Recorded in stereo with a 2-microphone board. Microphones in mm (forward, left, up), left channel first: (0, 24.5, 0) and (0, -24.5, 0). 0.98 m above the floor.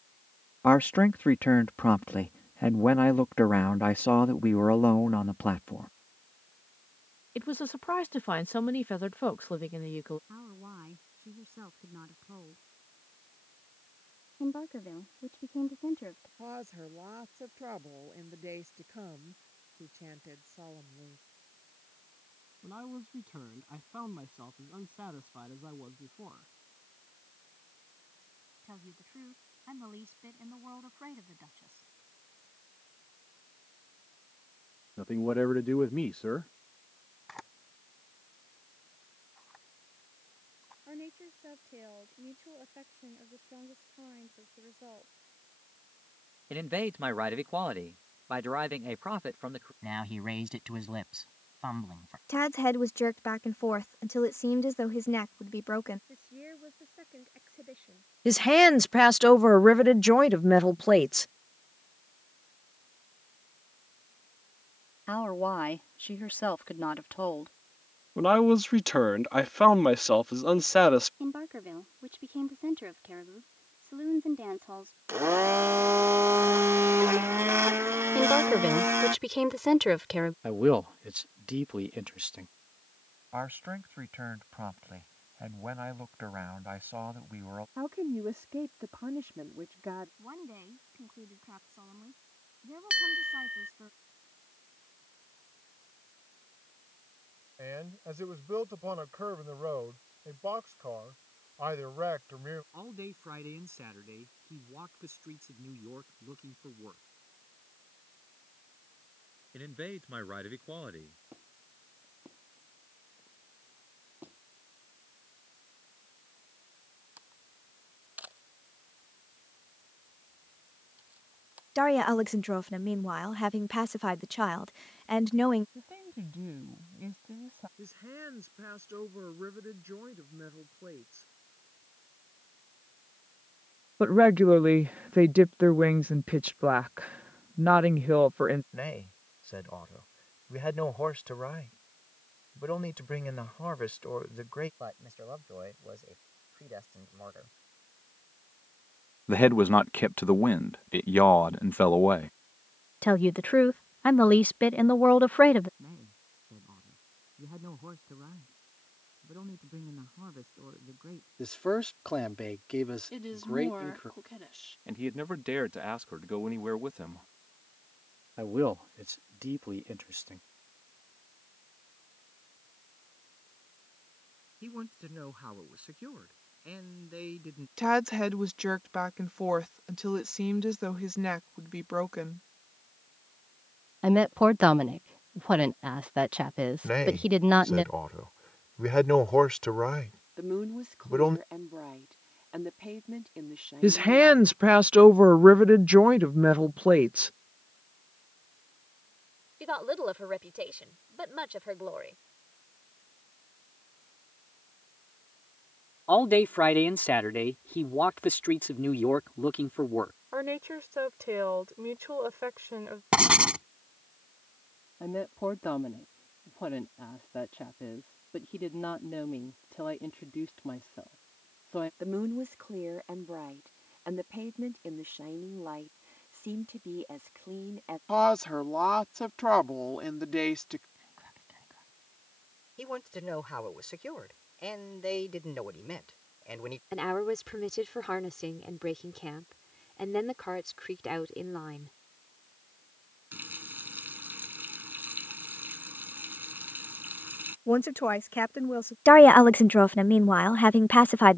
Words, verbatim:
Our strength returned promptly, and when I looked around I saw that we were alone on the platform. It was a surprise to find so many feathered folks living in the Eucalyptus. How or why, she herself could not have told. In Barkerville, which became the center of... Cause her lots of trouble in the days to come, he chanted solemnly. When I was returned, I found myself as unsatisfied as I was before. Tell you the truth, I'm the least bit in the world afraid of the Duchess. Nothing whatever to do with me, sir. Our natures dovetailed. Mutual affection of the strongest kind was the result. It invades my right of equality by deriving a profit from the... Now he raised it to his lips, fumbling for... Tad's head was jerked back and forth until it seemed as though his neck would be broken. This year was the second exhibition. His hands passed over a riveted joint of metal plates. How or why, she herself could not have told. When I was returned, I found myself as unsatisfied. In Barkerville, which became the center of Caribou, saloons and dance halls. In Barkerville, which became the center of Caribou. I will. It's deeply interesting. Our strength returned promptly, and when I looked around, I saw that we were... How can you escape the punishment which God... One day, concluded Kraft solemnly, there will come deciphers for... And, as it was built upon a curve in the road, a boxcar, either wrecked or mere... All day Friday and Saturday, he walked the streets of New York looking for work. It invades my right of equality. Darya Alexandrovna, meanwhile, having pacified the child, and knowing... The thing to do is to decide... His hands passed over a riveted joint of metal plates. But regularly they dipped their wings in pitch black. Notting Hill, for instance... Nay, said Otto, we had no horse to ride, but only to bring in the harvest or the grape. But Mister Lovejoy was a predestined martyr. The head was not kept to the wind. It yawed and fell away. Tell you the truth, I'm the least bit in the world afraid of it. Nay, said Otto, you had no horse to ride, but only to bring in the harvest or the grape. This first clam bake gave us it is great more coquettish. And he had never dared to ask her to go anywhere with him. I will. It's deeply interesting. He wanted to know how it was secured. And they didn't. Tad's head was jerked back and forth until it seemed as though his neck would be broken. I met poor Dominic. What an ass that chap is. Nay, but he did not know. Otto. We had no horse to ride. The moon was clear only... and bright, and the pavement in the shining... His hands passed over a riveted joint of metal plates. She thought little of her reputation, but much of her glory. All day Friday and Saturday, he walked the streets of New York looking for work. Our natures dovetailed, mutual affection of... I met poor Dominic. What an ass that chap is. But he did not know me till I introduced myself. So I... The moon was clear and bright, and the pavement in the shining light seemed to be as clean as... Cause her lots of trouble in the days to... He wanted to know how it was secured. And they didn't know what he meant. And when he... An hour was permitted for harnessing and breaking camp, and then the carts creaked out in line. Once or twice, Captain Wilson... Darya Alexandrovna, meanwhile, having pacified...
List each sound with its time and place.
0.6 s a man speaking: 40° left (ahead or behind)
7.3 s a woman speaking: 40° left (ahead or behind)
10.3 s a woman speaking: 55° right (ahead or behind)
14.4 s a woman speaking: 60° left (ahead or behind)
16.4 s a woman speaking: 85° right
22.6 s a man speaking: 30° right (ahead or behind)
28.6 s a woman speaking: 50° right (ahead or behind)
35.0 s a man speaking: 20° left (ahead or behind)
37.3 s a camera shutter: centre (ahead or behind)
40.9 s a woman speaking: 65° right (ahead or behind)
46.5 s a man speaking: 40° right (ahead or behind)
49.8 s a man speaking: 20° right (ahead or behind)
52.3 s a woman speaking: 65° left (ahead or behind)
56.1 s a woman speaking: 25° right (ahead or behind)
58.2 s a woman speaking: 5° left (ahead or behind)
65.1 s a woman speaking: 35° left (ahead or behind)
68.2 s a man speaking: 5° left (ahead or behind)
71.2 s a woman speaking: 40° right (ahead or behind)
75.1 s a blender: 60° right (ahead or behind)
78.2 s a woman speaking: centre (ahead or behind)
80.4 s a man speaking: 25° right (ahead or behind)
83.3 s a man speaking: 40° right (ahead or behind)
87.8 s a woman speaking: 75° right (ahead or behind)
90.2 s a woman speaking: 60° right (ahead or behind)
92.9 s a bell: 25° right (ahead or behind)
97.6 s a man speaking: 75° right (ahead or behind)
102.7 s a man speaking: 60° right (ahead or behind)
109.5 s a man speaking: 25° right (ahead or behind)
111.3 s a squeak: 40° right (ahead or behind)
117.2 s a camera shutter: 35° right (ahead or behind)
121.8 s a woman speaking: centre (ahead or behind)
125.8 s a woman speaking: 45° right (ahead or behind)
127.8 s a woman speaking: 60° right (ahead or behind)
134.0 s a woman speaking: 30° right (ahead or behind)
138.7 s a man speaking: 30° left (ahead or behind)
144.8 s a man speaking: 80° right
149.3 s a man speaking: 45° left (ahead or behind)
153.0 s a woman speaking: 35° left (ahead or behind)
155.8 s a man speaking: 80° right
161.4 s a man speaking: 20° left (ahead or behind)
163.1 s a woman speaking: 5° left (ahead or behind)
164.9 s a man speaking: 25° right (ahead or behind)
168.4 s a man speaking: 60° right (ahead or behind)
174.6 s a man speaking: 25° right (ahead or behind)
177.8 s a woman speaking: 10° right (ahead or behind)
184.0 s a woman speaking: 25° right (ahead or behind)
186.8 s a man speaking: 10° left (ahead or behind)
190.4 s a woman speaking: 20° right (ahead or behind)
193.8 s a woman speaking: 30° right (ahead or behind)
199.6 s a woman speaking: 30° right (ahead or behind)
206.1 s a man speaking: 40° left (ahead or behind)
210.3 s a woman speaking: 65° right (ahead or behind)
213.1 s writing: 25° right (ahead or behind)
215.0 s a woman speaking: 35° left (ahead or behind)
222.0 s a woman speaking: 50° right (ahead or behind)
228.1 s a woman speaking: 10° left (ahead or behind)
230.9 s whispering: 30° right (ahead or behind)
232.8 s a man speaking: 15° left (ahead or behind)
236.9 s a woman speaking: 10° left (ahead or behind)
243.3 s a running tap: 40° right (ahead or behind)
247.7 s a woman speaking: 45° left (ahead or behind)
249.1 s a woman speaking: 40° left (ahead or behind)